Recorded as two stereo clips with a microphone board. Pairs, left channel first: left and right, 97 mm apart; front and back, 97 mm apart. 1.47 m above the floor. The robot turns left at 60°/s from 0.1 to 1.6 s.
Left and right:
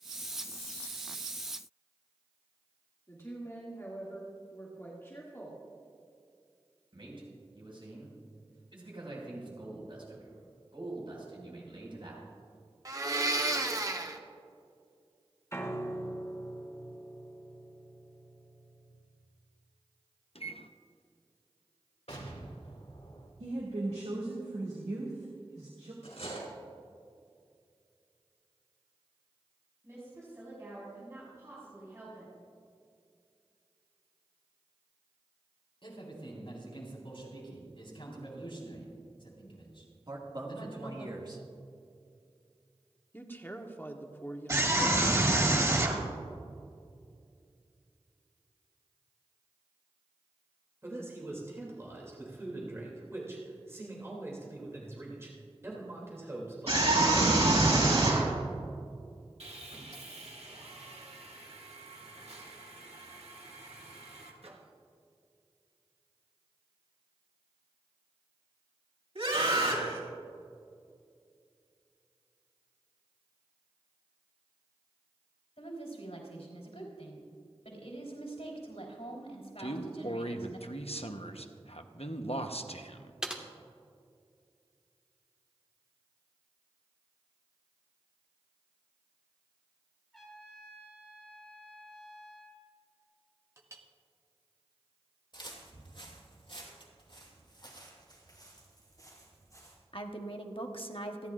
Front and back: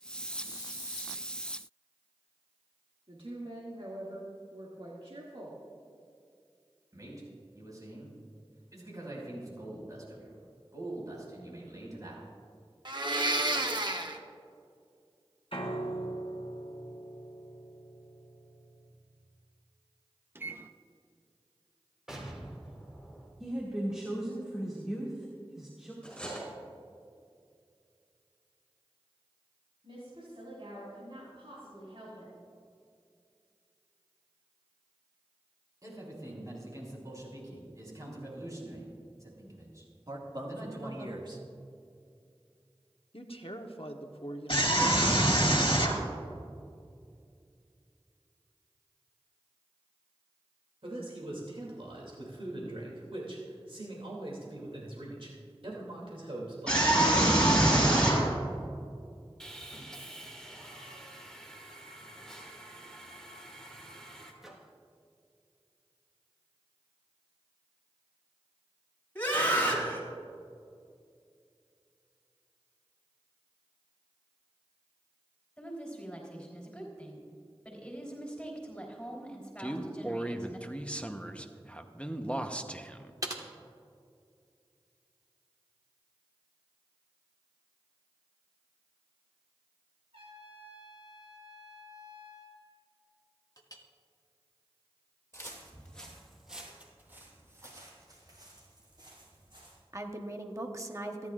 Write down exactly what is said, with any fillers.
The two men, however, were quite cheerful. He had been chosen for his youth, his children. Miss Priscilla Gower could not possibly help it. If everything that is against the Bolsheviki is counter-revolutionary, said Pinkovich. Park bumped for twenty years. You terrified the poor young For this he was tantalized with food and drink, which, seeming always to be within his reach, never mocked his hopes but... Some of this relaxation is a good thing, but it is a mistake to let home and spouse Two or even three summers have been lost to him. I've been reading books and I've been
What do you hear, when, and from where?
3.1 s a woman speaking: 155° left, 2 m
6.9 s a man speaking: 125° right, 5.5 m
12.8 s a blender: 140° right, 0.9 m
15.5 s a piano: 25° left, 1.1 m
20.4 s a microwave: 110° left, 0.6 m
22.1 s an explosion: 95° left, 2.5 m
23.4 s a woman speaking: 95° right, 2 m
26.0 s cutlery clinking: 80° left, 5 m
29.8 s a woman speaking: 150° right, 4.5 m
35.8 s a man speaking: 125° left, 4.5 m
40.1 s a man speaking: 135° right, 1.9 m
43.1 s a woman speaking: 20° left, 1.1 m
44.5 s a scream: 30° right, 2.5 m
50.8 s a man speaking: 155° right, 2.5 m
56.7 s a scream: 80° right, 5.5 m
59.4 s sawing: 85° right, 1.8 m
64.4 s a microwave: 95° right, 1.4 m
69.2 s a scream: 70° right, 5 m
75.6 s a woman speaking: 80° left, 3.5 m
79.6 s a man speaking: 80° left, 0.9 m
83.2 s typing on a keyboard: 170° right, 1.2 m
90.1 s a trumpet: straight behind, 4.5 m
93.6 s a clink: 35° right, 1.1 m
95.3 s footsteps: 60° left, 2.5 m; by 99.8 s 145° left, 5 m
99.9 s a woman speaking: 120° left, 1.1 m